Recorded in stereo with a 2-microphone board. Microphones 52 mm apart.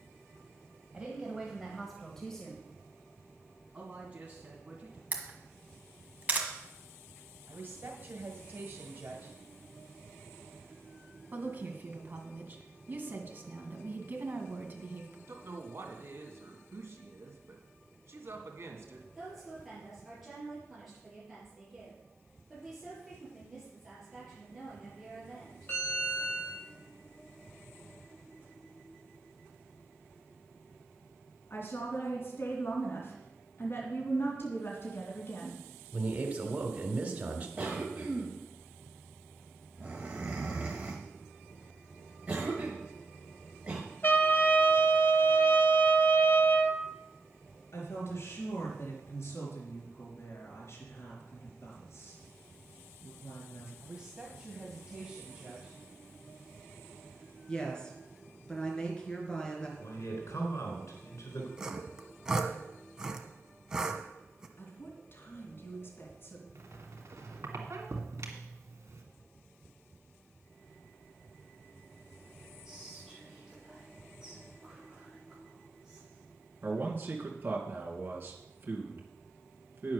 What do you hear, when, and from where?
0.9 s a woman speaking: 20° right (ahead or behind), 2.0 m; by 2.7 s 20° left (ahead or behind), 1.6 m
3.7 s a man speaking: 30° right (ahead or behind), 2.5 m
5.1 s a camera shutter: 30° right (ahead or behind), 1.7 m
7.5 s a woman speaking: 40° right (ahead or behind), 1.5 m
11.3 s a woman speaking: 40° right (ahead or behind), 2 m
15.3 s a woman speaking: 60° right (ahead or behind), 2 m
19.1 s a woman speaking: 5° right (ahead or behind), 5.5 m
25.7 s a bell: 35° left (ahead or behind), 6 m
31.5 s a woman speaking: 50° left (ahead or behind), 2.5 m
35.9 s a man speaking: 35° right (ahead or behind), 1.6 m
37.6 s a cough: 30° right (ahead or behind), 1.5 m
44.0 s a trumpet: 45° left (ahead or behind), 1.2 m
47.7 s a woman speaking: 55° left (ahead or behind), 4 m
53.8 s a woman speaking: 15° right (ahead or behind), 1.8 m
57.5 s a woman speaking: 15° left (ahead or behind), 3.5 m
59.8 s a man speaking: 65° left (ahead or behind), 4 m
61.6 s sawing: 15° right (ahead or behind), 1.1 m
64.6 s a woman speaking: 45° left (ahead or behind), 3 m
66.5 s a squeak: 70° right (ahead or behind), 1.9 m
72.6 s whispering: 15° right (ahead or behind), 5.5 m
76.6 s a man speaking: 40° right (ahead or behind), 3 m